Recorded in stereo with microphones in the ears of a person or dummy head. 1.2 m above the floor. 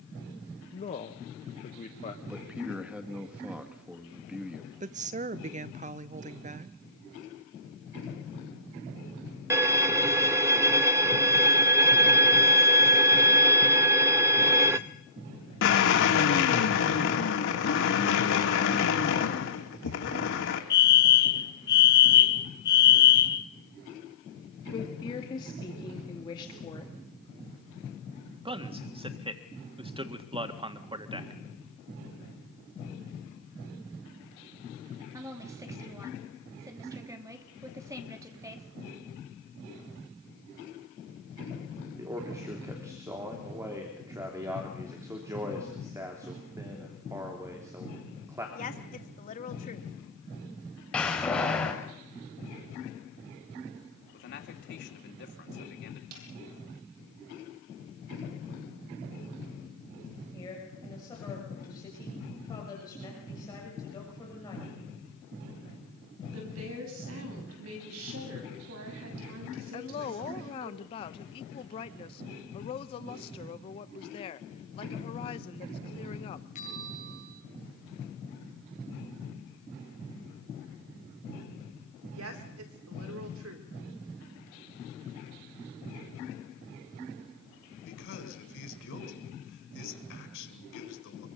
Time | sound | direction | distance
0.7 | a man speaking | 35° left (ahead or behind) | 1.4 m
2.2 | a man speaking | 5° right (ahead or behind) | 1.6 m
4.8 | a woman speaking | 40° right (ahead or behind) | 0.8 m
9.5 | a violin | 15° right (ahead or behind) | 0.7 m
15.6 | a drill | 70° left (ahead or behind) | 3 m
20.7 | a fire alarm | 20° left (ahead or behind) | 1.5 m
24.6 | a woman speaking | 20° left (ahead or behind) | 2.5 m
28.4 | a man speaking | 25° right (ahead or behind) | 1.6 m
35.1 | a woman speaking | 20° right (ahead or behind) | 3 m
42.0 | a man speaking | 15° right (ahead or behind) | 3.5 m
48.5 | a woman speaking | 45° left (ahead or behind) | 2 m
50.9 | a door slam | 5° left (ahead or behind) | 3.5 m
54.1 | a man speaking | 60° left (ahead or behind) | 3 m
56.1 | a snare drum | 80° right | 7 m
60.3 | a woman speaking | 20° left (ahead or behind) | 7.5 m
66.3 | a woman speaking | 75° right (ahead or behind) | 8 m
69.7 | a woman speaking | 30° left (ahead or behind) | 0.8 m
76.5 | a bell | 40° left (ahead or behind) | 7 m
82.1 | a woman speaking | 75° right (ahead or behind) | 4.5 m
87.8 | a man speaking | 70° left (ahead or behind) | 5 m